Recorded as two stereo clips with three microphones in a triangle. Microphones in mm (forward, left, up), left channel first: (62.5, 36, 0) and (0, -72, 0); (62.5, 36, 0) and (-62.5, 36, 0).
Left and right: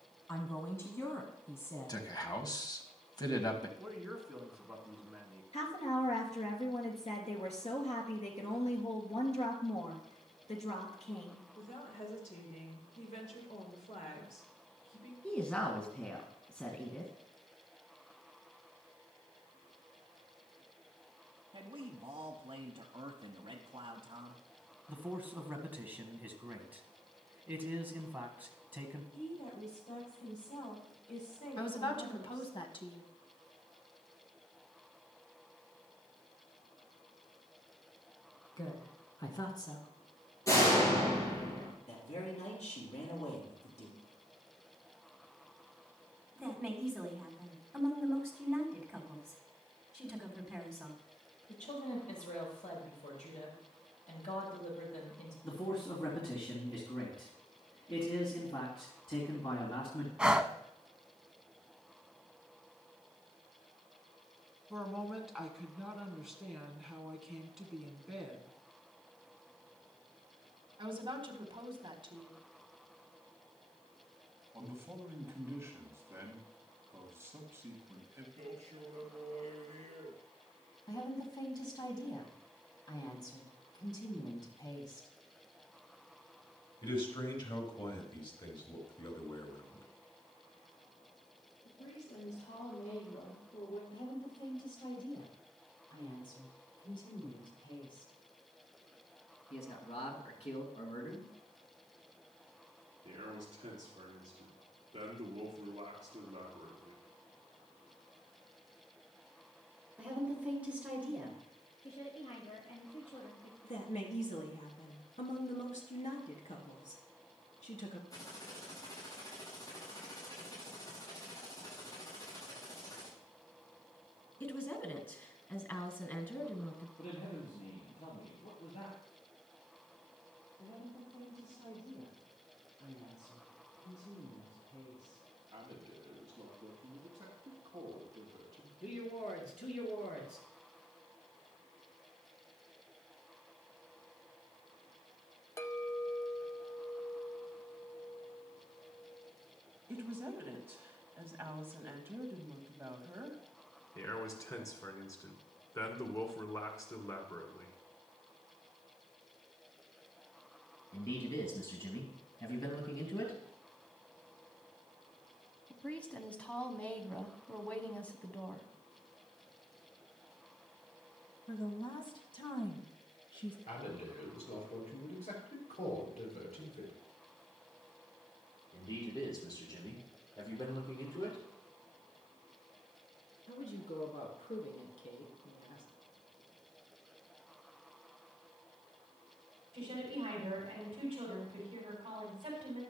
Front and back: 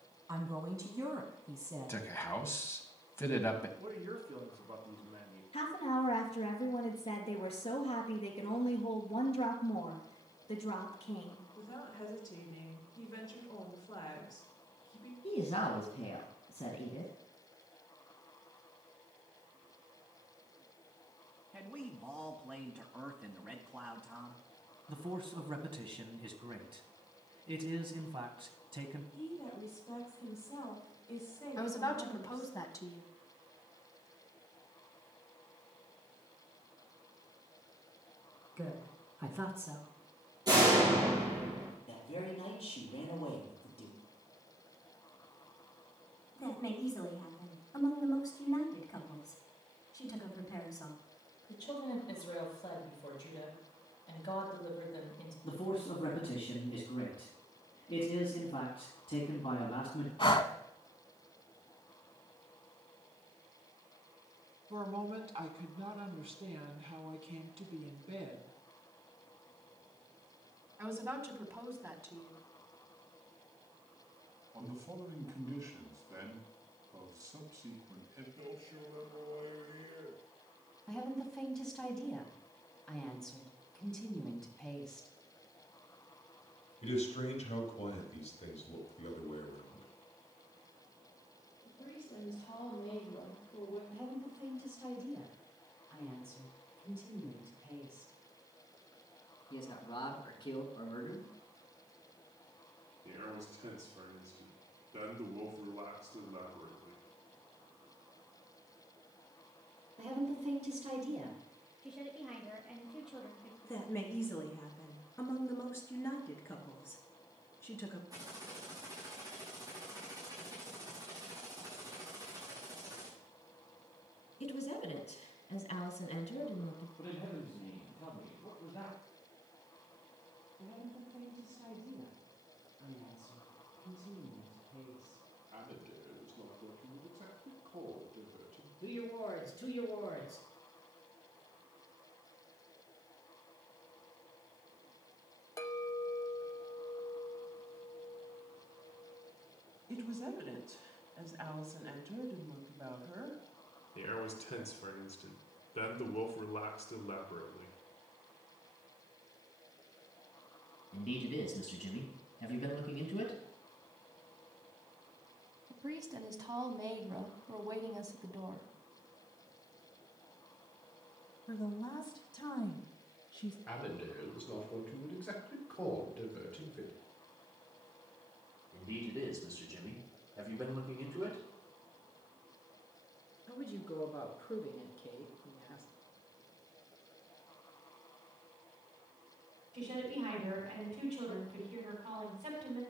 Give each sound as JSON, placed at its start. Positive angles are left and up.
{"t": 0.3, "sound": "a woman speaking", "azimuth_deg": 125, "distance_m": 1.5}
{"t": 1.9, "sound": "a man speaking", "azimuth_deg": 50, "distance_m": 1.6}
{"t": 3.8, "sound": "a man speaking", "azimuth_deg": 155, "distance_m": 2.5}
{"t": 5.5, "sound": "a woman speaking", "azimuth_deg": 35, "distance_m": 3.0}
{"t": 11.6, "sound": "a woman speaking", "azimuth_deg": 55, "distance_m": 4.5}
{"t": 15.2, "sound": "a woman speaking", "azimuth_deg": -15, "distance_m": 2.0}
{"t": 21.5, "sound": "a man speaking", "azimuth_deg": -115, "distance_m": 1.2}
{"t": 24.9, "sound": "a man speaking", "azimuth_deg": 170, "distance_m": 1.6}
{"t": 29.1, "sound": "a woman speaking", "azimuth_deg": 70, "distance_m": 7.5}
{"t": 31.6, "sound": "a woman speaking", "azimuth_deg": 50, "distance_m": 1.8}
{"t": 38.6, "sound": "a woman speaking", "azimuth_deg": 110, "distance_m": 2.5}
{"t": 40.5, "sound": "a door slam", "azimuth_deg": 125, "distance_m": 4.0}
{"t": 41.9, "sound": "a man speaking", "azimuth_deg": 40, "distance_m": 6.0}
{"t": 46.4, "sound": "a woman speaking", "azimuth_deg": -25, "distance_m": 1.7}
{"t": 51.5, "sound": "a woman speaking", "azimuth_deg": 55, "distance_m": 7.5}
{"t": 55.4, "sound": "a man speaking", "azimuth_deg": 25, "distance_m": 2.5}
{"t": 60.2, "sound": "breathing", "azimuth_deg": -35, "distance_m": 0.7}
{"t": 64.7, "sound": "a woman speaking", "azimuth_deg": 155, "distance_m": 2.0}
{"t": 70.8, "sound": "a woman speaking", "azimuth_deg": -120, "distance_m": 1.9}
{"t": 74.5, "sound": "a man speaking", "azimuth_deg": -160, "distance_m": 1.7}
{"t": 78.4, "sound": "a man speaking", "azimuth_deg": -140, "distance_m": 3.5}
{"t": 80.9, "sound": "a woman speaking", "azimuth_deg": 80, "distance_m": 1.9}
{"t": 86.8, "sound": "a man speaking", "azimuth_deg": 15, "distance_m": 4.0}
{"t": 91.7, "sound": "a woman speaking", "azimuth_deg": 55, "distance_m": 5.5}
{"t": 93.9, "sound": "a woman speaking", "azimuth_deg": 110, "distance_m": 6.0}
{"t": 99.5, "sound": "a man speaking", "azimuth_deg": 45, "distance_m": 3.0}
{"t": 103.0, "sound": "a man speaking", "azimuth_deg": -160, "distance_m": 4.0}
{"t": 110.0, "sound": "a woman speaking", "azimuth_deg": 165, "distance_m": 4.5}
{"t": 111.8, "sound": "a woman speaking", "azimuth_deg": 95, "distance_m": 4.5}
{"t": 113.6, "sound": "a woman speaking", "azimuth_deg": 65, "distance_m": 3.0}
{"t": 118.1, "sound": "typing on a keyboard", "azimuth_deg": 120, "distance_m": 7.0}
{"t": 124.4, "sound": "a woman speaking", "azimuth_deg": -10, "distance_m": 2.0}
{"t": 127.0, "sound": "a man speaking", "azimuth_deg": 65, "distance_m": 3.5}
{"t": 130.6, "sound": "a woman speaking", "azimuth_deg": 120, "distance_m": 4.0}
{"t": 135.5, "sound": "a man speaking", "azimuth_deg": 180, "distance_m": 6.0}
{"t": 138.8, "sound": "a man speaking", "azimuth_deg": 55, "distance_m": 3.0}
{"t": 145.6, "sound": "a clink", "azimuth_deg": 25, "distance_m": 0.6}
{"t": 149.9, "sound": "a woman speaking", "azimuth_deg": -165, "distance_m": 1.5}
{"t": 153.9, "sound": "a man speaking", "azimuth_deg": 0, "distance_m": 2.0}
{"t": 160.9, "sound": "a man speaking", "azimuth_deg": 10, "distance_m": 3.5}
{"t": 165.7, "sound": "a woman speaking", "azimuth_deg": 135, "distance_m": 1.3}
{"t": 171.5, "sound": "a woman speaking", "azimuth_deg": 35, "distance_m": 1.5}
{"t": 173.7, "sound": "a man speaking", "azimuth_deg": 75, "distance_m": 5.5}
{"t": 178.7, "sound": "a man speaking", "azimuth_deg": 120, "distance_m": 6.5}
{"t": 183.5, "sound": "a woman speaking", "azimuth_deg": 65, "distance_m": 3.0}
{"t": 189.7, "sound": "a woman speaking", "azimuth_deg": -160, "distance_m": 6.5}